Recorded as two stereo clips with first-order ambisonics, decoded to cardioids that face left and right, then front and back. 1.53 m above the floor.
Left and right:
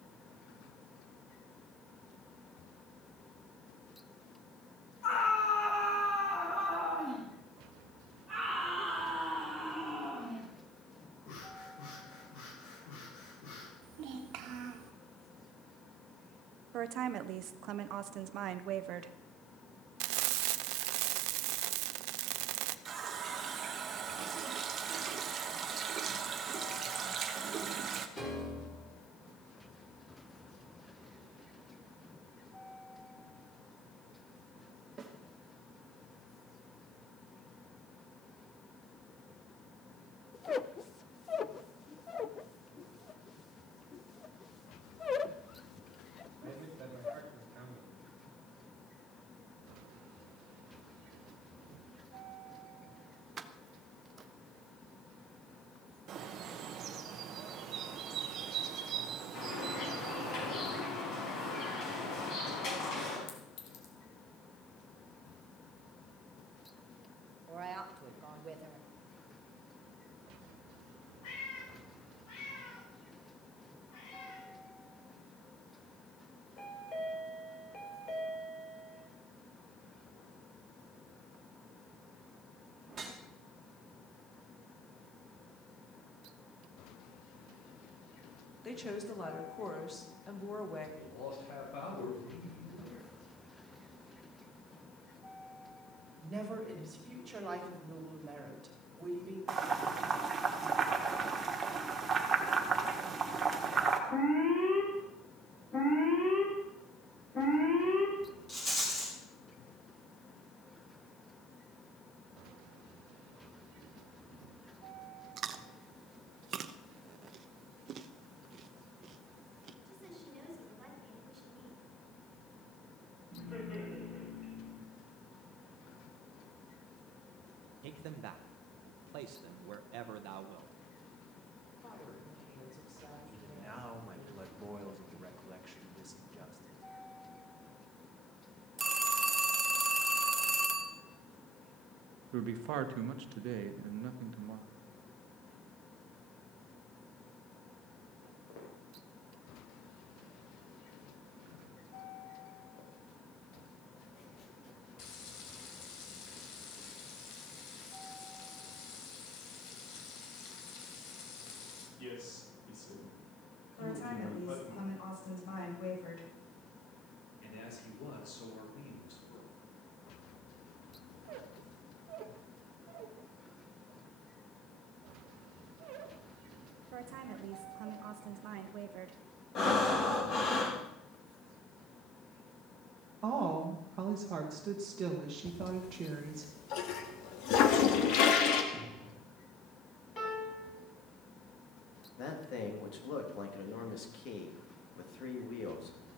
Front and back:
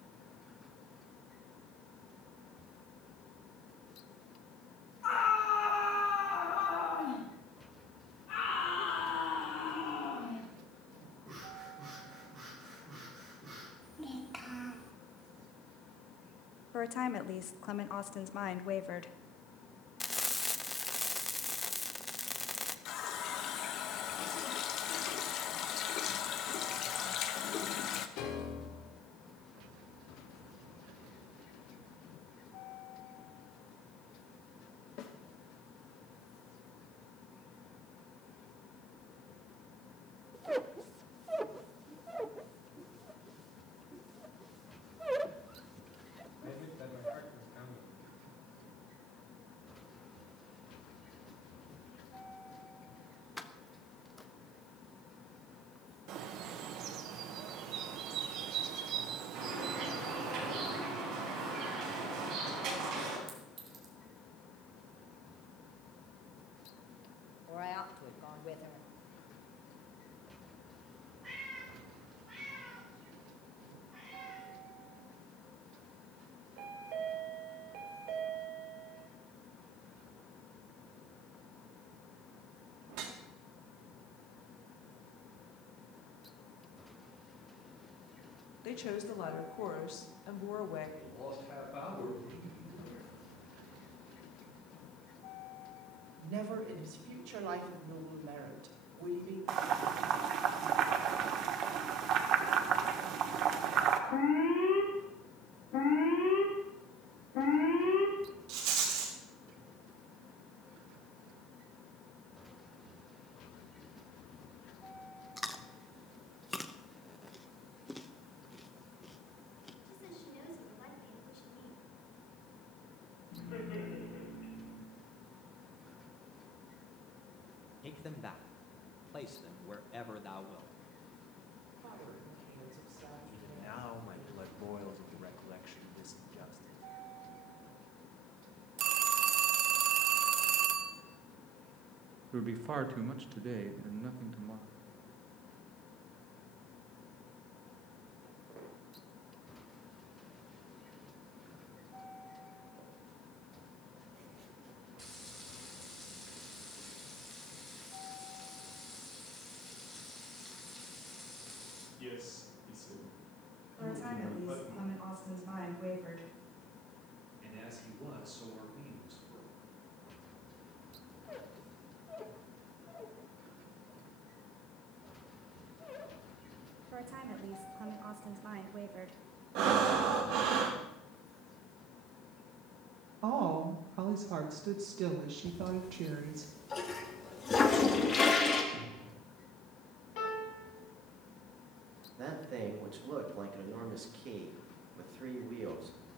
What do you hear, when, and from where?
5.0 s a scream: 50° left, 2 m; by 10.5 s 10° right, 5 m
11.2 s breathing: 110° left, 7.5 m
13.8 s a child speaking: 90° right, 1.7 m
16.7 s a woman speaking: 45° right, 0.9 m
20.0 s frying: 85° right, 0.6 m
22.9 s a running tap: 35° right, 1.0 m
28.2 s a piano: 5° left, 4.5 m
35.0 s a snare drum: 20° right, 2 m
40.3 s a squeak: 105° left, 0.5 m
46.4 s a man speaking: 40° right, 2.0 m
53.4 s keys jangling: 80° right, 0.7 m
56.1 s a bird: 140° right, 1.2 m
59.3 s a bird: 140° left, 6 m
63.3 s a clink: 120° left, 3 m
67.5 s a woman speaking: 25° right, 1.6 m
71.2 s a cat meowing: 100° left, 8 m
76.6 s a chime: 155° left, 2.5 m
82.9 s a whoosh: 160° right, 2.5 m
88.6 s a woman speaking: 10° left, 2 m
91.0 s a man speaking: 65° left, 6.5 m
96.2 s a woman speaking: 165° right, 3.5 m
99.5 s boiling: 155° right, 1.5 m
104.1 s an alarm: 25° left, 5 m
108.5 s a rattle: 170° left, 4.5 m
115.4 s chewing: 85° right, 0.7 m
119.8 s a woman speaking: 20° right, 6 m
123.3 s laughter: 15° left, 6.5 m
127.8 s a man speaking: 75° right, 1.0 m
131.8 s a woman speaking: 150° left, 5 m
133.3 s a man speaking: 5° right, 2 m
138.8 s a phone ringing: 165° right, 1.2 m
142.3 s a man speaking: 115° right, 1.2 m
148.2 s footsteps: 100° left, 7.5 m; by 154.8 s 145° left, 2.5 m
155.0 s frying: 85° left, 3 m
162.0 s a man speaking: 60° left, 8.5 m
163.8 s a woman speaking: 95° left, 8.5 m
167.4 s a man speaking: 105° left, 5.5 m
171.1 s a squeak: 70° right, 1.2 m
176.9 s a woman speaking: 130° right, 1.1 m
179.6 s breathing: 150° left, 3 m
183.2 s a woman speaking: 155° right, 1.6 m
185.4 s a toilet flushing: 70° left, 1.7 m
188.7 s a cupboard door: 150° right, 1.5 m
190.2 s a piano: 20° left, 4.5 m
192.2 s a man speaking: 130° left, 2.5 m